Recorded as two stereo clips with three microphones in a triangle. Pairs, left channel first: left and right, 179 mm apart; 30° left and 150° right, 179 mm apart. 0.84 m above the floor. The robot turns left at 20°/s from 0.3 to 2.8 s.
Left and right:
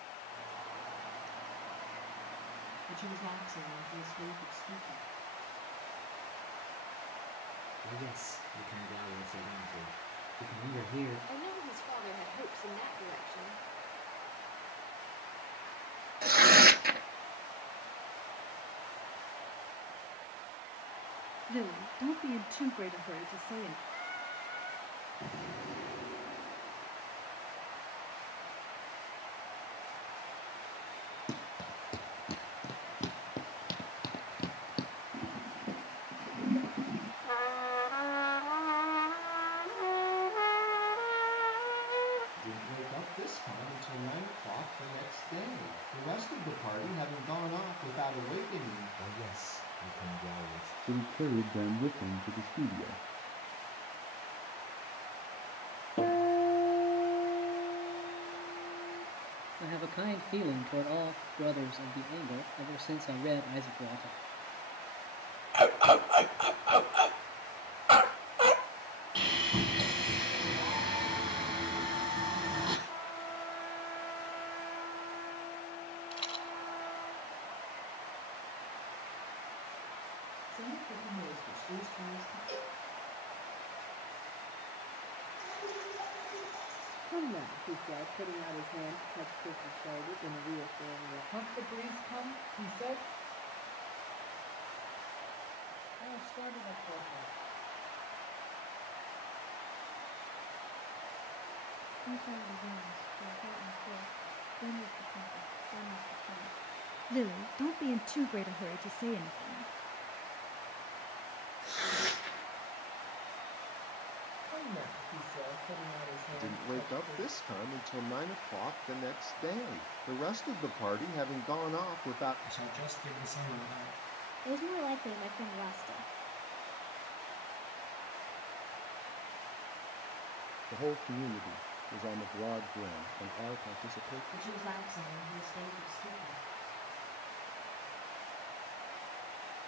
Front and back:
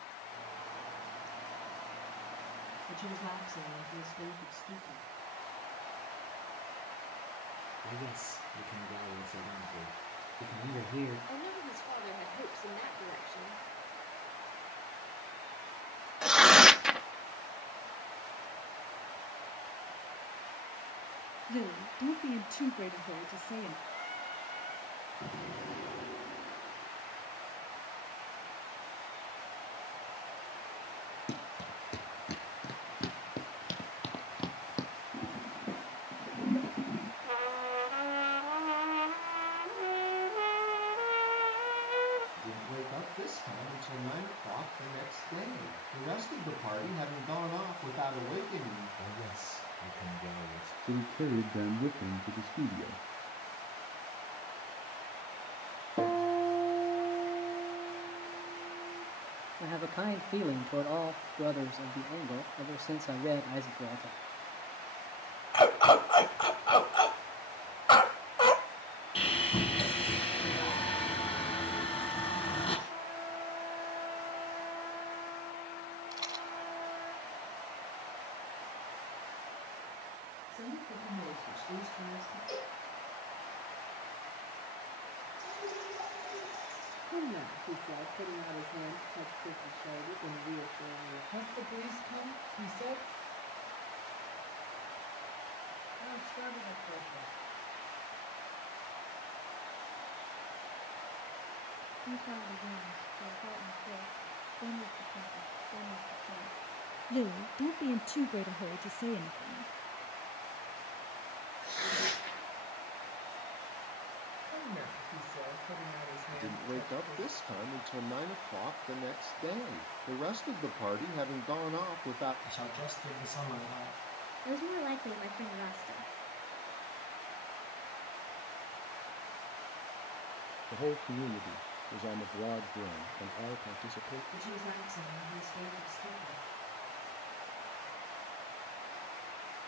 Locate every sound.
2.9 s a woman speaking: 35° right, 5.5 m
7.8 s a man speaking: 115° right, 2 m
11.3 s a woman speaking: 55° left, 2.5 m
16.2 s tearing paper: 65° right, 0.8 m
21.5 s a woman speaking: 10° right, 1.3 m
23.9 s singing: 110° right, 6.5 m
25.2 s an explosion: 70° left, 5 m
31.3 s running footsteps: 25° left, 3 m; by 34.9 s 105° left, 1.7 m
35.1 s a toilet flushing: 50° right, 3 m
37.2 s a trumpet: 160° left, 1.0 m
42.4 s a man speaking: 150° left, 6.5 m
49.0 s a man speaking: 20° left, 3 m
50.8 s a man speaking: 135° right, 1.1 m
56.0 s a guitar: 140° left, 5.5 m
59.6 s a man speaking: 80° right, 1.4 m
65.5 s a dog barking: 35° right, 2.0 m
69.2 s sawing: 30° right, 5.5 m
72.9 s a trumpet: 170° left, 7.5 m
76.1 s a rattle: 145° left, 1.3 m
80.5 s a woman speaking: 165° right, 9.5 m
82.5 s a cowbell: 40° right, 4 m
85.4 s dripping: 165° left, 9.5 m
87.1 s a woman speaking: 165° right, 1.5 m
91.3 s a man speaking: 170° right, 3 m
96.0 s a man speaking: 40° left, 4.5 m
102.1 s a woman speaking: 115° left, 1.4 m
107.1 s a woman speaking: 10° left, 0.5 m
111.6 s tearing paper: straight behind, 10 m
114.5 s a woman speaking: 150° right, 3.5 m
116.3 s a man speaking: 155° left, 1.2 m
122.4 s a man speaking: 90° left, 5.5 m
124.5 s a woman speaking: 145° right, 1.4 m
130.7 s a man speaking: 20° right, 0.9 m
134.3 s a woman speaking: 175° right, 6 m